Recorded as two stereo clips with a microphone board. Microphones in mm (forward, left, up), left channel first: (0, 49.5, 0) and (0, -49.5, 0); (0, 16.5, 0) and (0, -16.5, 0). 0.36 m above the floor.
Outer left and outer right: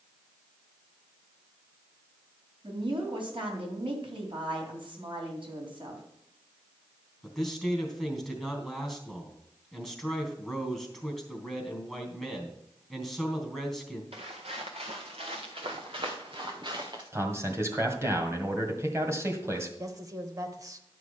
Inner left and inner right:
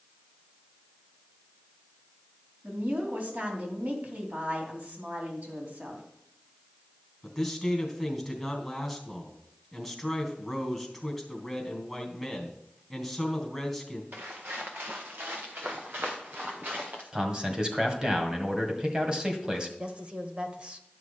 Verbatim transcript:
The mule was standing meekly by and smiling to himself. But this state of things did not last long, and strife rose twixt the red and white men, and some of the redskins. Tom sent his craft down in order to pick out a safe place. Just as he was about to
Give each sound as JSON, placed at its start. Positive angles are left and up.
{"t": 2.6, "sound": "a woman speaking", "side_deg": -60, "distance_m": 3.0}
{"t": 7.2, "sound": "a man speaking", "side_deg": 0, "distance_m": 3.0}
{"t": 14.1, "sound": "footsteps", "side_deg": -85, "distance_m": 2.5}
{"t": 17.1, "sound": "a man speaking", "side_deg": -30, "distance_m": 1.8}
{"t": 19.8, "sound": "a woman speaking", "side_deg": -35, "distance_m": 1.1}